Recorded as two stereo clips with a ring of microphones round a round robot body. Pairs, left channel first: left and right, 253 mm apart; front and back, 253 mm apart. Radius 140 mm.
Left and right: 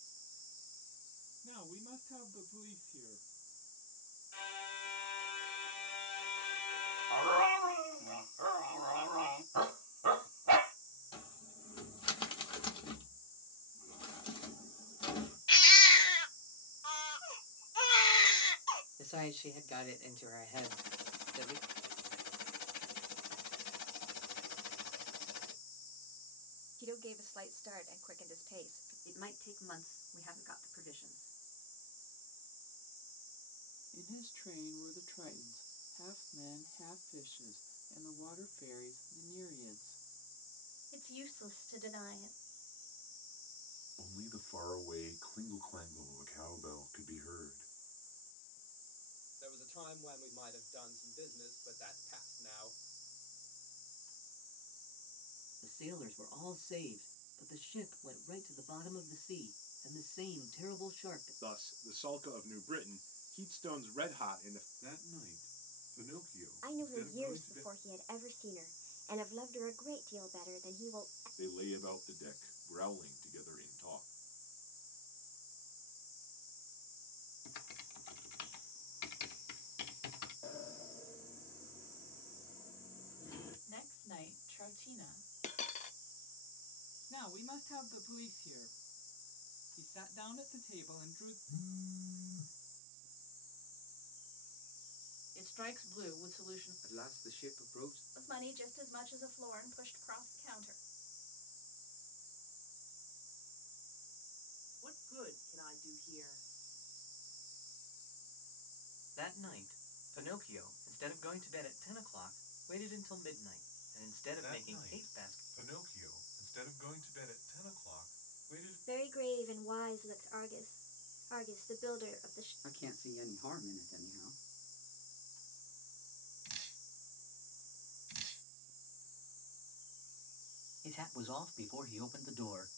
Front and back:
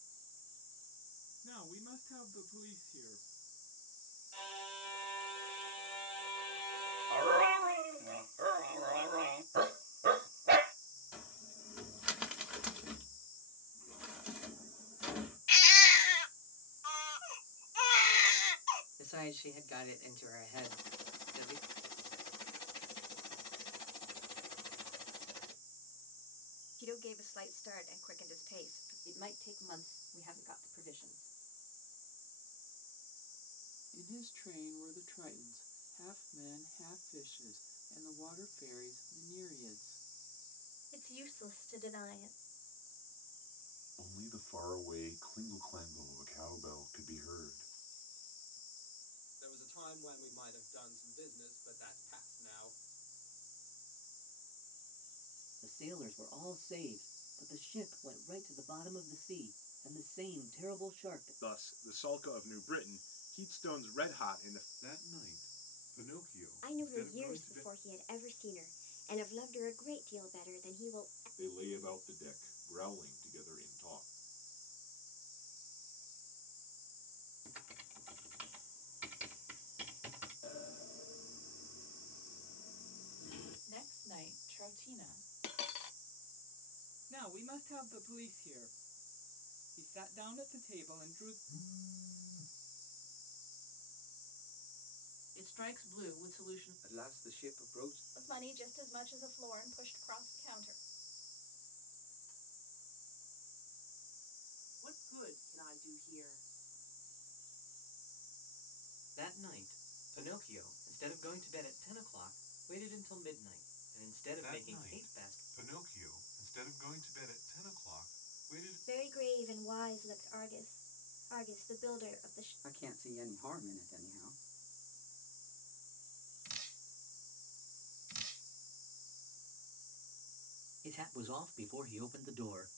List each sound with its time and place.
1.4 s a man speaking: 25° right, 1.3 m
4.3 s a violin: 90° left, 1.4 m
7.1 s a dog barking: 125° right, 0.6 m
11.1 s a cupboard door: 100° left, 0.8 m
15.5 s a baby crying: 15° left, 0.8 m
19.0 s a man speaking: 25° left, 1.5 m
20.6 s typing on a keyboard: 75° left, 0.8 m
26.8 s a woman speaking: 20° right, 0.8 m
29.1 s a woman speaking: 50° left, 1.5 m
33.9 s a woman speaking: 45° left, 0.7 m
40.9 s a woman speaking: 55° left, 2 m
44.0 s a man speaking: 90° left, 1.4 m
49.4 s a man speaking: 25° left, 1.9 m
55.6 s a man speaking: 120° left, 1.2 m
61.4 s a man speaking: 20° right, 1.2 m
64.8 s a man speaking: 10° right, 1.5 m
66.6 s a woman speaking: 20° right, 0.7 m
71.4 s a man speaking: 80° left, 1.0 m
77.5 s typing on a keyboard: 95° left, 0.8 m
80.4 s a sliding door: 15° left, 0.8 m
83.7 s a woman speaking: 50° left, 2.5 m
85.4 s a dropped coin: 25° left, 0.6 m
87.1 s a man speaking: 150° left, 1.0 m
91.5 s a phone buzzing: 55° left, 0.5 m
95.3 s a woman speaking: 40° left, 2.0 m
96.8 s a man speaking: 100° left, 0.9 m
98.2 s a woman speaking: 55° left, 2 m
104.8 s a woman speaking: 20° left, 1.9 m
109.2 s a man speaking: 60° left, 1.7 m
114.4 s a man speaking: 45° left, 2 m
118.9 s a woman speaking: 35° left, 1.7 m
122.6 s a man speaking: 85° left, 1.0 m
126.5 s dripping: 120° right, 0.6 m
130.8 s a man speaking: 170° left, 0.8 m